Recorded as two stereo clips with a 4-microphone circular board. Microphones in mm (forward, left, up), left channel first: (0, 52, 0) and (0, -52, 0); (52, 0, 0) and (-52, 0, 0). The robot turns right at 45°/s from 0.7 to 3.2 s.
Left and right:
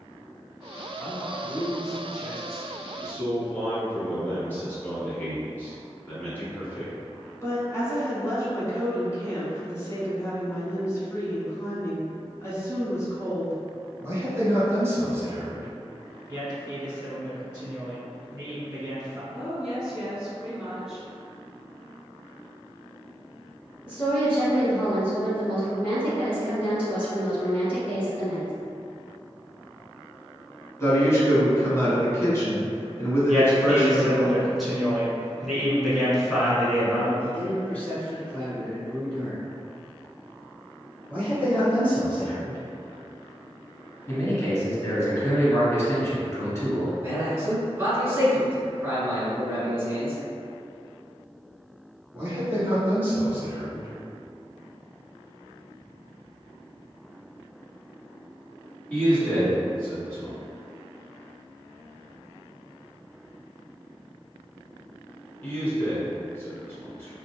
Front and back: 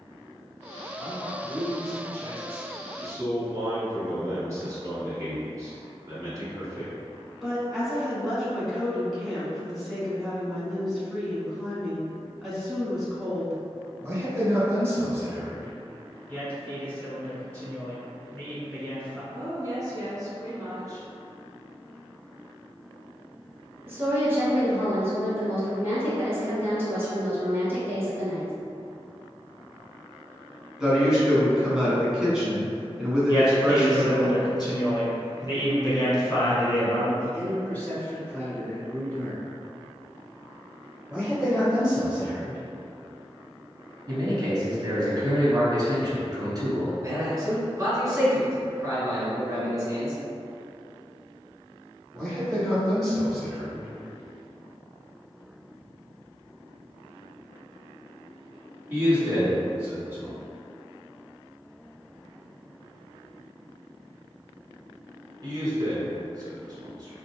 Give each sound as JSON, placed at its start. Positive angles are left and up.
{"t": 1.0, "sound": "a man speaking", "azimuth_deg": 145, "distance_m": 1.1}
{"t": 3.0, "sound": "a man speaking", "azimuth_deg": 145, "distance_m": 1.4}
{"t": 7.4, "sound": "a woman speaking", "azimuth_deg": 90, "distance_m": 1.1}
{"t": 14.0, "sound": "a man speaking", "azimuth_deg": -130, "distance_m": 1.2}
{"t": 16.3, "sound": "a man speaking", "azimuth_deg": -60, "distance_m": 1.5}
{"t": 19.3, "sound": "a woman speaking", "azimuth_deg": -170, "distance_m": 1.7}
{"t": 23.9, "sound": "a woman speaking", "azimuth_deg": 130, "distance_m": 1.1}
{"t": 30.8, "sound": "a man speaking", "azimuth_deg": 100, "distance_m": 1.1}
{"t": 33.3, "sound": "a man speaking", "azimuth_deg": 0, "distance_m": 1.4}
{"t": 37.2, "sound": "a man speaking", "azimuth_deg": 40, "distance_m": 1.4}
{"t": 41.1, "sound": "a man speaking", "azimuth_deg": 110, "distance_m": 1.7}
{"t": 44.1, "sound": "a man speaking", "azimuth_deg": 145, "distance_m": 1.5}
{"t": 47.0, "sound": "a man speaking", "azimuth_deg": -140, "distance_m": 1.9}
{"t": 52.1, "sound": "a man speaking", "azimuth_deg": -85, "distance_m": 1.1}
{"t": 58.9, "sound": "a man speaking", "azimuth_deg": 150, "distance_m": 1.7}
{"t": 65.4, "sound": "a man speaking", "azimuth_deg": 150, "distance_m": 1.5}